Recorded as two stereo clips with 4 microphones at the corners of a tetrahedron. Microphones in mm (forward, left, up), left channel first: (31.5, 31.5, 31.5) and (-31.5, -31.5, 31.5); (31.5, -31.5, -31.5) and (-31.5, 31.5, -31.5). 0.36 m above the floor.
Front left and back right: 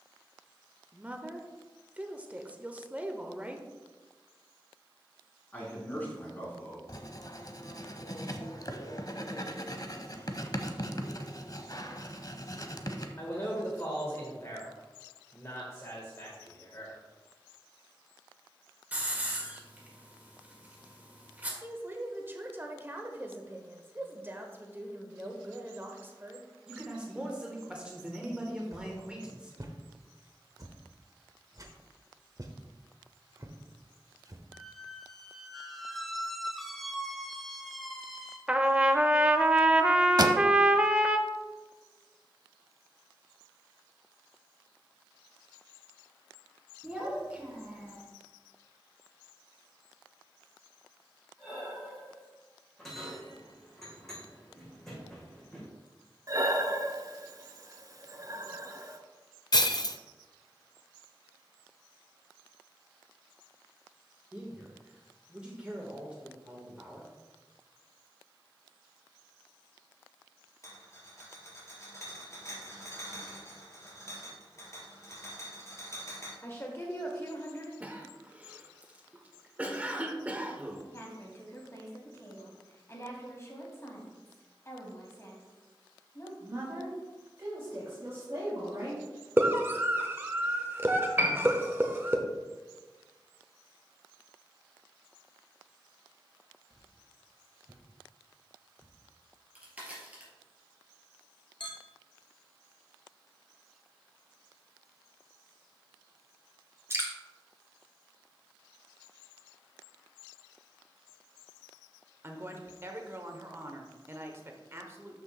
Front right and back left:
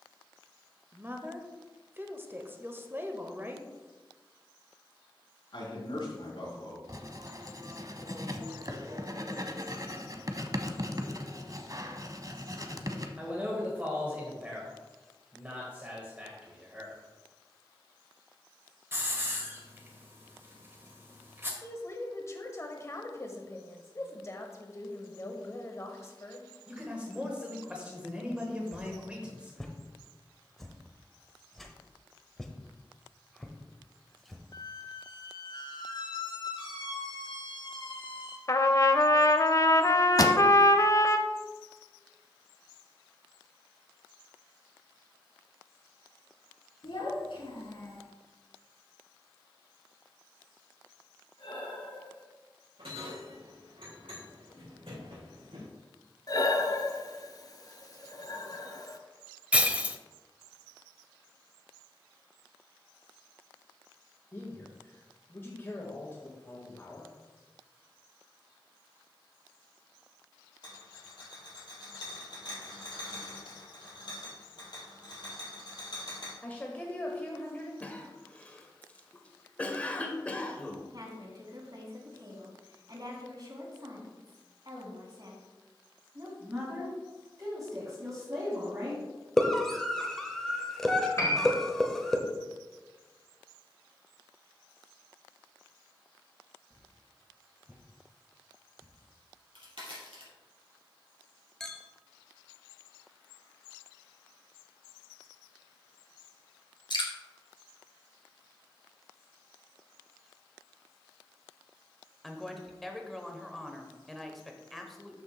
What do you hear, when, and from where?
0.9 s a woman speaking: 165° left, 0.9 m
5.5 s a man speaking: 25° right, 4 m
6.9 s writing: 90° left, 0.8 m
13.2 s a man speaking: 75° left, 1.5 m
18.9 s a hiss: 170° left, 1.7 m
21.6 s a woman speaking: 80° right, 1.1 m
26.7 s a man speaking: 175° left, 1.3 m
28.7 s a whoosh: 130° right, 0.9 m
34.5 s a squeak: 45° right, 1.0 m
38.5 s a trumpet: 65° right, 0.6 m
40.2 s a pop: 95° right, 0.5 m
46.8 s a child speaking: 60° right, 3.5 m
51.4 s breathing: 40° right, 3 m
52.8 s a bell: 130° left, 4 m
56.3 s breathing: 90° right, 0.8 m
59.5 s breaking glass: 65° left, 0.6 m
64.3 s a man speaking: 70° right, 1.5 m
70.6 s a rattle: 10° right, 3 m
76.4 s a woman speaking: 10° left, 1.0 m
77.8 s a cough: 90° right, 1.0 m
80.9 s a woman speaking: 100° left, 2.5 m
86.4 s a woman speaking: 170° left, 2.5 m
89.4 s a scream: 125° right, 0.8 m
91.2 s a piano: 80° right, 2.0 m
96.7 s a whoosh: 165° right, 1.5 m
99.2 s a crack: 155° left, 3.5 m
101.6 s a clink: 35° left, 1.0 m
106.9 s dripping: 75° right, 1.7 m
112.2 s a woman speaking: 130° right, 1.1 m